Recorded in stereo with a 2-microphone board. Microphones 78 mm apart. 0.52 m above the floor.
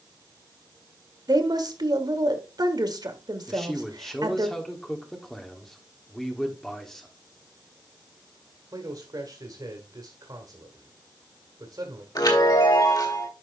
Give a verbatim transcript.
They must be a little thunderstruck themselves. If she would show us the... how to cook the clams, we would buy some. Plato scratched his head disconsolately, but suddenly...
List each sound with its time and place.
1.3 s a woman speaking: 60° right (ahead or behind), 1.5 m
3.5 s a man speaking: 5° left (ahead or behind), 1.5 m
8.7 s a man speaking: 55° right (ahead or behind), 1.5 m
12.2 s a chime: 55° left (ahead or behind), 2.5 m